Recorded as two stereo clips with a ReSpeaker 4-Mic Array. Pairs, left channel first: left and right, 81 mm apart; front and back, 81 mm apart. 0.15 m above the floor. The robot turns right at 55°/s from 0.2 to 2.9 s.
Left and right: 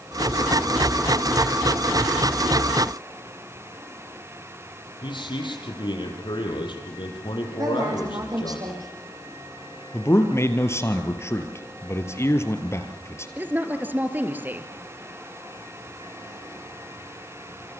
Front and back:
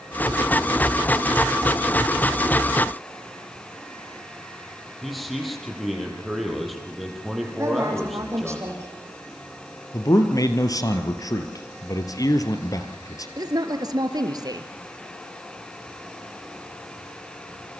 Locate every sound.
5.0 s a man speaking: 90° left, 6 m
7.6 s a woman speaking: 125° right, 8 m
9.9 s a man speaking: 35° left, 2.5 m
13.4 s a woman speaking: 155° right, 2.5 m